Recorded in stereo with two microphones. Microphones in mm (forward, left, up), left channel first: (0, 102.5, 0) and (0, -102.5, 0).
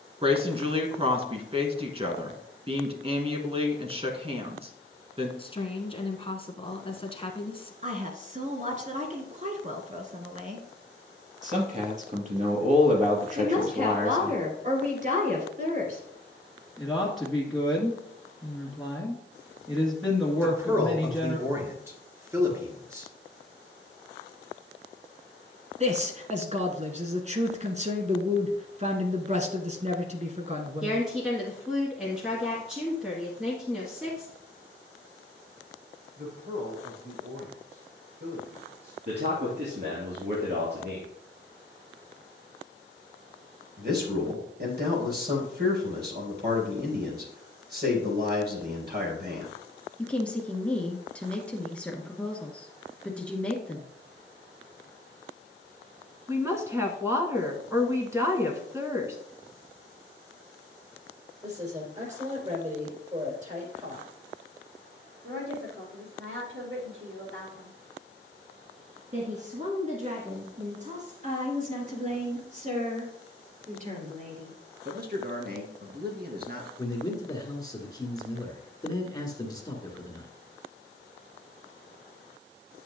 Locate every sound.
0.2 s a woman speaking: 30° right (ahead or behind), 1.3 m
5.4 s a woman speaking: 25° left (ahead or behind), 1.2 m
7.8 s a woman speaking: 35° right (ahead or behind), 1.5 m
11.4 s a man speaking: 35° right (ahead or behind), 2.5 m
13.3 s a woman speaking: 45° right (ahead or behind), 2.5 m
16.8 s a woman speaking: centre (ahead or behind), 1.7 m
20.4 s a man speaking: 15° right (ahead or behind), 2.5 m
25.8 s a man speaking: 35° right (ahead or behind), 1.2 m
30.8 s a woman speaking: 5° right (ahead or behind), 1.7 m
36.2 s a man speaking: 60° right (ahead or behind), 3 m
39.1 s a man speaking: 55° right (ahead or behind), 2.5 m
43.8 s a man speaking: 55° right (ahead or behind), 4 m
50.0 s a woman speaking: 5° left (ahead or behind), 1.5 m
56.3 s a woman speaking: 15° right (ahead or behind), 1.4 m
61.4 s a woman speaking: 35° right (ahead or behind), 4.5 m
65.2 s a woman speaking: 80° right, 5 m
69.1 s a woman speaking: 35° right (ahead or behind), 1.6 m
71.2 s a woman speaking: 40° right (ahead or behind), 3 m
74.8 s a man speaking: 50° right (ahead or behind), 1.7 m
76.8 s a man speaking: 20° left (ahead or behind), 1.9 m